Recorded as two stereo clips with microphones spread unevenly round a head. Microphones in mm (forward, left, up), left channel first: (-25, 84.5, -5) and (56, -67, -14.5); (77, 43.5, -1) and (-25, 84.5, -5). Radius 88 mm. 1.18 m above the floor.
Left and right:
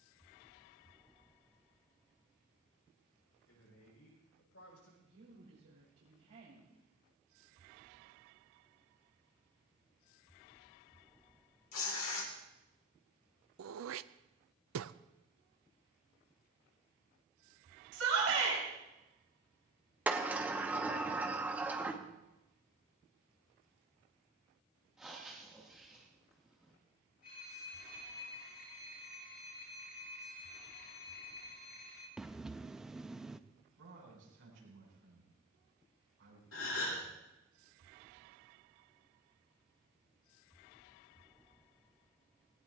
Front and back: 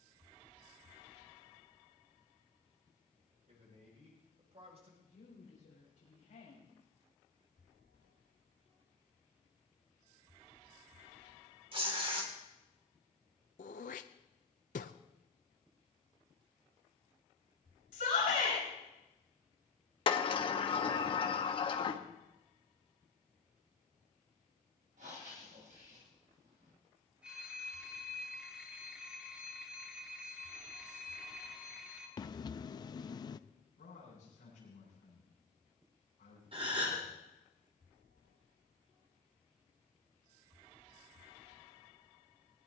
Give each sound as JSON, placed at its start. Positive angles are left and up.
{"t": 3.5, "sound": "a man speaking", "azimuth_deg": 140, "distance_m": 6.5}
{"t": 5.0, "sound": "a woman speaking", "azimuth_deg": -50, "distance_m": 5.5}
{"t": 11.7, "sound": "tearing paper", "azimuth_deg": 120, "distance_m": 2.5}
{"t": 13.6, "sound": "throat clearing", "azimuth_deg": -60, "distance_m": 0.5}
{"t": 17.9, "sound": "a shout", "azimuth_deg": -65, "distance_m": 5.0}
{"t": 20.1, "sound": "a sliding door", "azimuth_deg": 20, "distance_m": 1.3}
{"t": 25.0, "sound": "breathing", "azimuth_deg": -150, "distance_m": 2.5}
{"t": 27.2, "sound": "a phone ringing", "azimuth_deg": 80, "distance_m": 5.0}
{"t": 32.2, "sound": "breathing", "azimuth_deg": 25, "distance_m": 0.6}
{"t": 33.8, "sound": "a man speaking", "azimuth_deg": -50, "distance_m": 7.5}
{"t": 36.5, "sound": "a gasp", "azimuth_deg": 125, "distance_m": 8.0}